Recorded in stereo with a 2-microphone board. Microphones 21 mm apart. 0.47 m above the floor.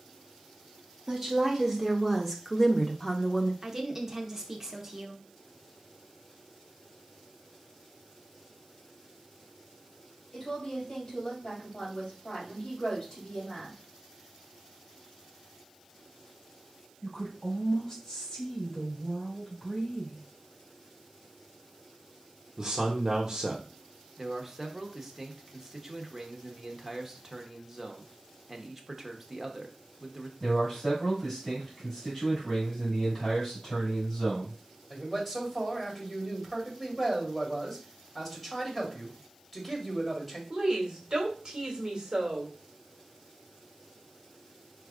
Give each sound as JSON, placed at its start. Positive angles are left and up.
{"t": 1.1, "sound": "a woman speaking", "side_deg": -10, "distance_m": 1.1}
{"t": 3.6, "sound": "a woman speaking", "side_deg": -20, "distance_m": 0.9}
{"t": 10.3, "sound": "a woman speaking", "side_deg": 40, "distance_m": 2.5}
{"t": 17.0, "sound": "a woman speaking", "side_deg": 15, "distance_m": 2.0}
{"t": 22.6, "sound": "a man speaking", "side_deg": -25, "distance_m": 0.8}
{"t": 24.2, "sound": "a man speaking", "side_deg": -15, "distance_m": 0.9}
{"t": 30.4, "sound": "a man speaking", "side_deg": 20, "distance_m": 2.0}
{"t": 34.9, "sound": "a man speaking", "side_deg": 5, "distance_m": 2.0}
{"t": 40.5, "sound": "a woman speaking", "side_deg": -40, "distance_m": 1.7}